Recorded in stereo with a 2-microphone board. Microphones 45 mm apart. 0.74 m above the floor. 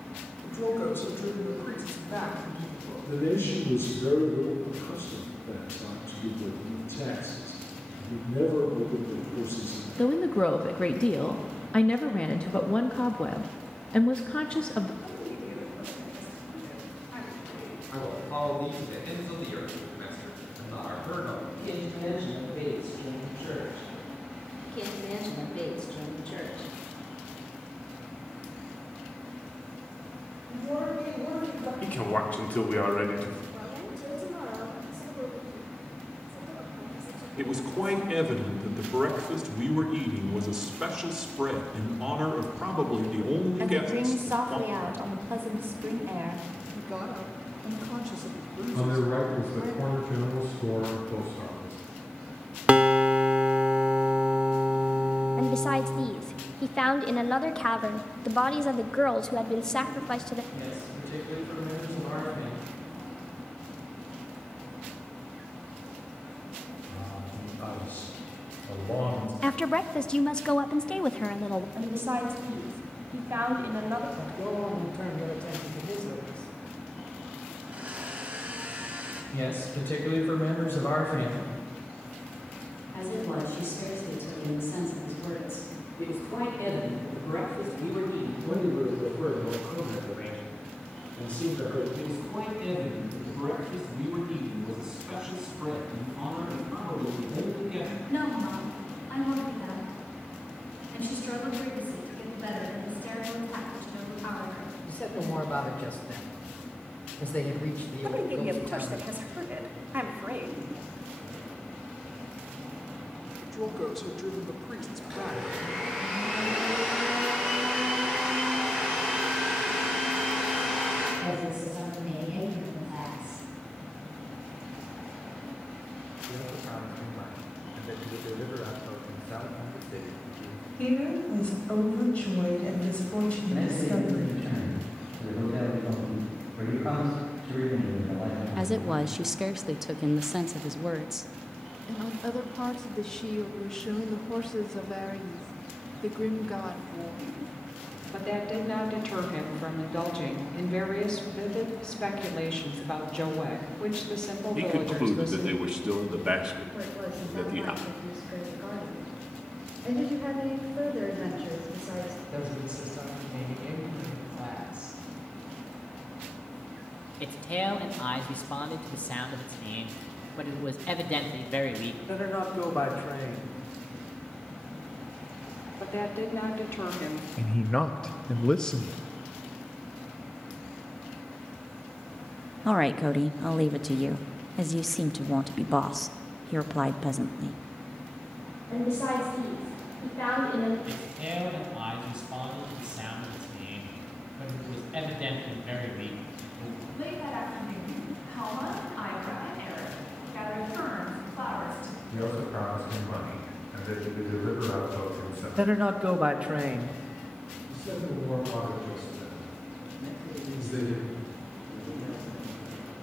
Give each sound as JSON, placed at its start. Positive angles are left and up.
{"t": 0.4, "sound": "a woman speaking", "side_deg": 75, "distance_m": 2.5}
{"t": 3.1, "sound": "a man speaking", "side_deg": 85, "distance_m": 8.0}
{"t": 10.0, "sound": "a woman speaking", "side_deg": 30, "distance_m": 0.7}
{"t": 15.0, "sound": "a woman speaking", "side_deg": 60, "distance_m": 9.0}
{"t": 17.9, "sound": "a man speaking", "side_deg": 45, "distance_m": 6.5}
{"t": 21.5, "sound": "a woman speaking", "side_deg": 75, "distance_m": 4.0}
{"t": 24.6, "sound": "a woman speaking", "side_deg": 25, "distance_m": 2.5}
{"t": 30.5, "sound": "a man speaking", "side_deg": 20, "distance_m": 3.5}
{"t": 31.8, "sound": "a man speaking", "side_deg": 35, "distance_m": 2.0}
{"t": 33.5, "sound": "a woman speaking", "side_deg": 5, "distance_m": 2.0}
{"t": 37.4, "sound": "a man speaking", "side_deg": -10, "distance_m": 2.5}
{"t": 43.6, "sound": "a woman speaking", "side_deg": -60, "distance_m": 1.3}
{"t": 46.8, "sound": "a woman speaking", "side_deg": -10, "distance_m": 1.2}
{"t": 48.7, "sound": "a man speaking", "side_deg": 80, "distance_m": 9.0}
{"t": 52.7, "sound": "a guitar", "side_deg": -30, "distance_m": 0.7}
{"t": 55.4, "sound": "a woman speaking", "side_deg": 15, "distance_m": 0.7}
{"t": 60.5, "sound": "a man speaking", "side_deg": 75, "distance_m": 5.5}
{"t": 66.9, "sound": "a man speaking", "side_deg": 45, "distance_m": 3.0}
{"t": 69.4, "sound": "a woman speaking", "side_deg": 20, "distance_m": 0.6}
{"t": 71.8, "sound": "a woman speaking", "side_deg": -60, "distance_m": 1.5}
{"t": 74.2, "sound": "a man speaking", "side_deg": 30, "distance_m": 3.0}
{"t": 77.6, "sound": "a blender", "side_deg": -35, "distance_m": 2.5}
{"t": 79.3, "sound": "a man speaking", "side_deg": 60, "distance_m": 3.0}
{"t": 82.9, "sound": "a woman speaking", "side_deg": 65, "distance_m": 7.0}
{"t": 86.0, "sound": "a man speaking", "side_deg": 80, "distance_m": 8.0}
{"t": 88.4, "sound": "a man speaking", "side_deg": 35, "distance_m": 7.5}
{"t": 91.9, "sound": "a man speaking", "side_deg": -15, "distance_m": 6.0}
{"t": 98.1, "sound": "a woman speaking", "side_deg": 45, "distance_m": 7.0}
{"t": 104.9, "sound": "a man speaking", "side_deg": 35, "distance_m": 2.5}
{"t": 108.0, "sound": "a woman speaking", "side_deg": -45, "distance_m": 1.7}
{"t": 113.4, "sound": "a woman speaking", "side_deg": 0, "distance_m": 2.0}
{"t": 115.0, "sound": "a blender", "side_deg": 5, "distance_m": 9.5}
{"t": 121.2, "sound": "a woman speaking", "side_deg": -15, "distance_m": 4.5}
{"t": 126.3, "sound": "a man speaking", "side_deg": 40, "distance_m": 1.8}
{"t": 130.8, "sound": "a woman speaking", "side_deg": 30, "distance_m": 4.0}
{"t": 133.5, "sound": "a man speaking", "side_deg": 0, "distance_m": 4.5}
{"t": 138.6, "sound": "a woman speaking", "side_deg": -10, "distance_m": 0.5}
{"t": 141.9, "sound": "a woman speaking", "side_deg": 15, "distance_m": 1.0}
{"t": 148.1, "sound": "a woman speaking", "side_deg": 20, "distance_m": 2.5}
{"t": 154.6, "sound": "a man speaking", "side_deg": -15, "distance_m": 1.3}
{"t": 156.7, "sound": "a woman speaking", "side_deg": -15, "distance_m": 3.0}
{"t": 162.3, "sound": "a woman speaking", "side_deg": -30, "distance_m": 2.5}
{"t": 167.2, "sound": "a man speaking", "side_deg": 35, "distance_m": 1.2}
{"t": 172.1, "sound": "a man speaking", "side_deg": 60, "distance_m": 1.9}
{"t": 175.8, "sound": "a woman speaking", "side_deg": 70, "distance_m": 1.9}
{"t": 177.4, "sound": "a man speaking", "side_deg": 20, "distance_m": 0.6}
{"t": 182.7, "sound": "a woman speaking", "side_deg": 0, "distance_m": 0.6}
{"t": 188.7, "sound": "a woman speaking", "side_deg": 65, "distance_m": 3.5}
{"t": 190.9, "sound": "a man speaking", "side_deg": -15, "distance_m": 4.0}
{"t": 196.9, "sound": "a woman speaking", "side_deg": 35, "distance_m": 7.0}
{"t": 202.1, "sound": "a man speaking", "side_deg": 70, "distance_m": 5.5}
{"t": 205.6, "sound": "a man speaking", "side_deg": -30, "distance_m": 1.1}
{"t": 207.7, "sound": "a man speaking", "side_deg": 10, "distance_m": 9.5}
{"t": 210.0, "sound": "a man speaking", "side_deg": 30, "distance_m": 8.5}